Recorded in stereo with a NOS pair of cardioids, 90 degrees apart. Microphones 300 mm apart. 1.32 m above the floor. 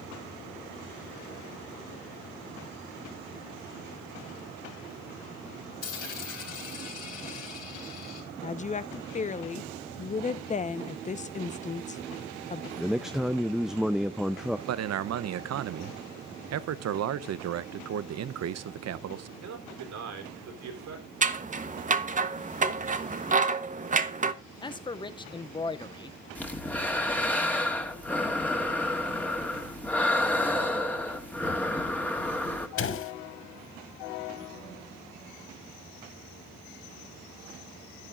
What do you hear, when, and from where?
5.8 s a dropped coin: 55° left, 4.5 m
8.4 s a woman speaking: 25° left, 1.0 m
12.8 s a man speaking: straight ahead, 0.5 m
14.7 s a man speaking: 60° right, 0.8 m
19.4 s a man speaking: 65° right, 3.5 m
21.2 s scissors: 25° right, 1.1 m
24.6 s a man speaking: 15° left, 1.2 m
26.4 s breathing: 5° left, 2.5 m
32.8 s a door slam: 50° left, 5.5 m